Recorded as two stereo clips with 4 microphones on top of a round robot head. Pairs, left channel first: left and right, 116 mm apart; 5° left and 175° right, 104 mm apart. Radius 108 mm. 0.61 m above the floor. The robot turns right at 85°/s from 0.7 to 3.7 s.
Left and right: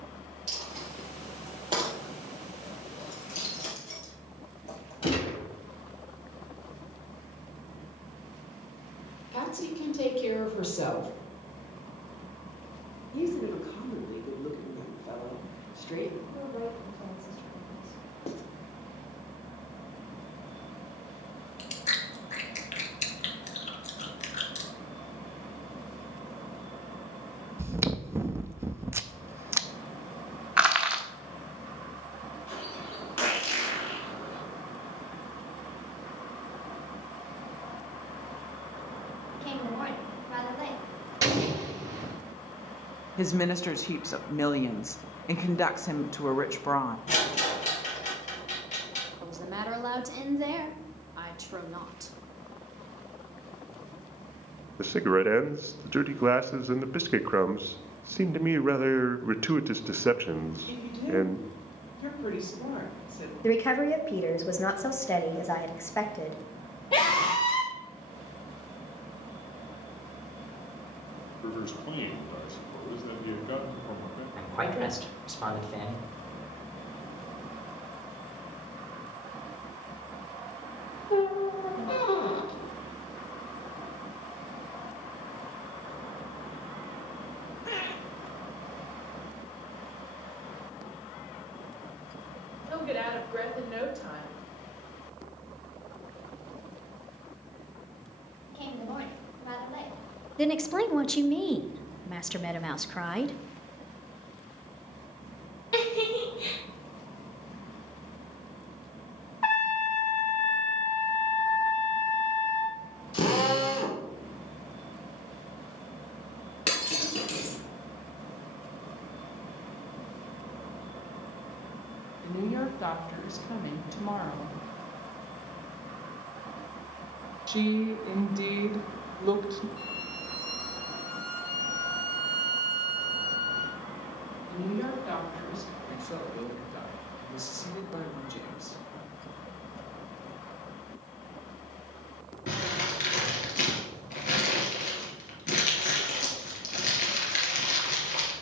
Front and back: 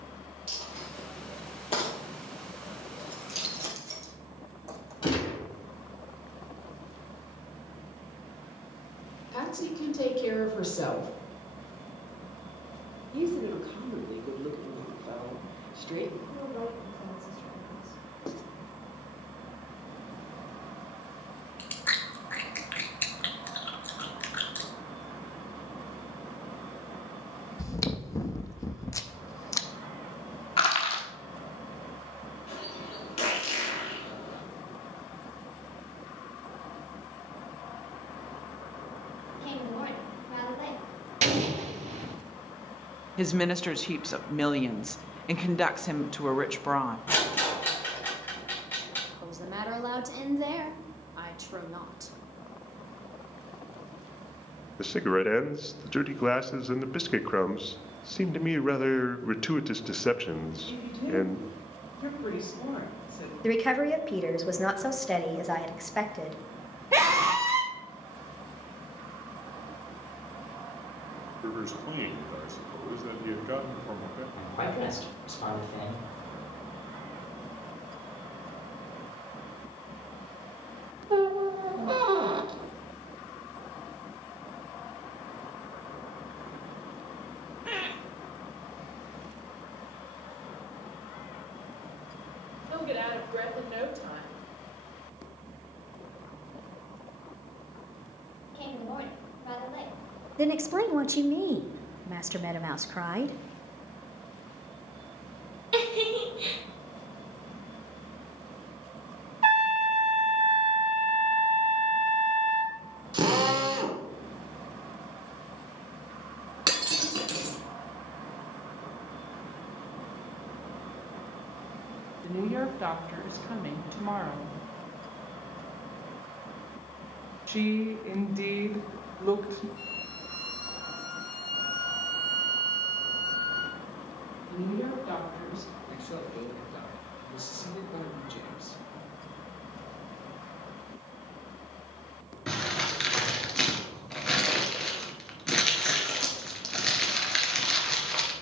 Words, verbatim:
Patsy can take care of herself. He's an uncommonly good-looking young fellow. Straight? You're right, Francis Travis. Came in the morning, rather late. His ministers heaps up millions and conducts him to a rich brawn. Was the matter allowed to end there? I trow not. The cigarette ends, the dirty glasses, and the biscuit crumbs seem to me rather gratuitous deceptions. You do? And you're pretty smart. Said... The recovery of Peters was not so steady as I had expected. River's clean, I suppose, that he had gotten from a bed. I'm quite dressed, responded Fanny. He'll get out of breath in no time. Came in the morning, rather late. Then explain what you mean, Master Meadowmouse cried. The New York doctor is coming tomorrow. She indeed looked... The New York doctor is... You fell ill and died, and was succeeded by one James.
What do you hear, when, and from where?
0.5 s a dropped coin: 125° right, 2 m; by 4.9 s 130° left, 2 m
5.0 s a gunshot: 45° left, 2.5 m
9.3 s a woman speaking: 55° left, 2.5 m
13.1 s a woman speaking: 150° left, 1.3 m
16.3 s a woman speaking: 20° left, 5 m
18.3 s writing: 60° left, 0.9 m
21.6 s chewing: 80° left, 1.3 m
27.6 s chewing: 30° right, 0.6 m
30.6 s crushing: 10° right, 1.5 m
32.5 s a bird: 20° left, 4 m
39.3 s a woman speaking: 5° left, 4.5 m
41.2 s an explosion: 160° right, 0.9 m
43.2 s a woman speaking: 85° left, 0.6 m
47.1 s a rattle: 75° left, 3 m
49.2 s a woman speaking: 135° right, 0.8 m
54.8 s a man speaking: 70° right, 0.5 m
60.7 s a woman speaking: 45° left, 2.5 m
63.4 s a woman speaking: 90° left, 1.1 m
66.9 s a scream: 125° left, 0.9 m
71.4 s a man speaking: 130° left, 1.1 m
74.4 s a man speaking: straight ahead, 2.5 m
81.1 s a squeak: 140° left, 0.6 m
87.7 s laughter: 120° left, 1.1 m
92.7 s a woman speaking: 175° right, 2.5 m
98.5 s a woman speaking: 45° left, 3.5 m
100.4 s a woman speaking: 170° left, 0.7 m
105.7 s a giggle: 145° left, 2 m
109.4 s a trumpet: 170° left, 2.0 m
113.1 s a drill: 140° left, 1.2 m
116.7 s breaking glass: 140° left, 1.8 m
122.2 s a woman speaking: 130° left, 1.3 m
127.5 s a woman speaking: 120° right, 0.9 m
129.8 s a violin: 40° left, 4 m
134.5 s a woman speaking: 5° left, 5 m
135.9 s a man speaking: 25° left, 2 m
142.5 s crumpling: 90° left, 1.8 m